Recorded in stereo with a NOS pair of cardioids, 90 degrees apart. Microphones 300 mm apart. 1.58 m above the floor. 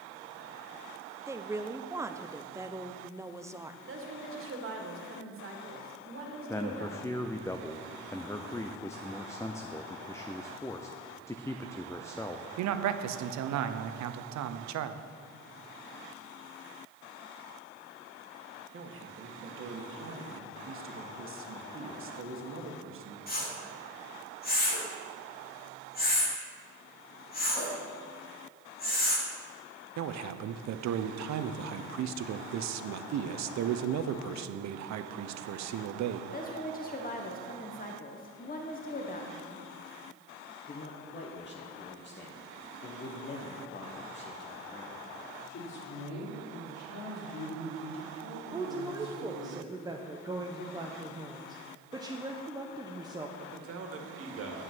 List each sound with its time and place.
1.3 s a woman speaking: 10° right, 0.6 m
3.9 s a woman speaking: 45° right, 1.9 m
6.5 s a man speaking: 10° left, 0.5 m
12.6 s a man speaking: 70° right, 0.7 m
18.7 s a man speaking: 45° right, 1.5 m
23.3 s a whoosh: 30° left, 2.5 m
30.0 s a man speaking: 65° right, 0.7 m
36.3 s a woman speaking: 30° left, 1.2 m
40.7 s a man speaking: 40° left, 1.2 m
45.5 s a woman speaking: 60° left, 3 m
48.5 s a woman speaking: 15° right, 0.8 m
53.4 s a man speaking: 50° right, 1.9 m